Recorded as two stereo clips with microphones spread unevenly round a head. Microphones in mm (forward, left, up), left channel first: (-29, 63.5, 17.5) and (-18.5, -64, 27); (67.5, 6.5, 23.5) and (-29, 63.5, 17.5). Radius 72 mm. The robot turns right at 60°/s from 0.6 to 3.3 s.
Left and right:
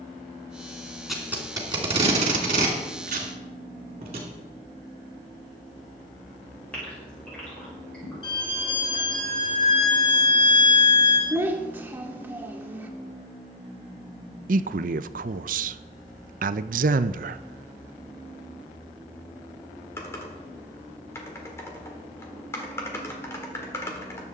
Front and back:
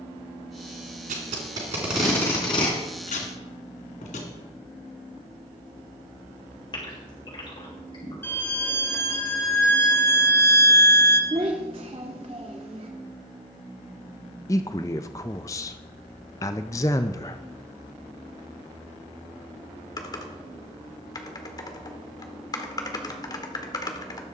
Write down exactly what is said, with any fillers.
Equally, of course, Alexander.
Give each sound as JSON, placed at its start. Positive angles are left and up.
{"t": 1.1, "sound": "tape being pulled", "azimuth_deg": -175, "distance_m": 2.5}
{"t": 6.7, "sound": "a gasp", "azimuth_deg": 15, "distance_m": 5.0}
{"t": 8.2, "sound": "a violin", "azimuth_deg": 35, "distance_m": 2.0}
{"t": 11.3, "sound": "a child speaking", "azimuth_deg": -160, "distance_m": 1.7}
{"t": 14.5, "sound": "a man speaking", "azimuth_deg": -100, "distance_m": 0.6}
{"t": 20.0, "sound": "typing on a keyboard", "azimuth_deg": 20, "distance_m": 1.6}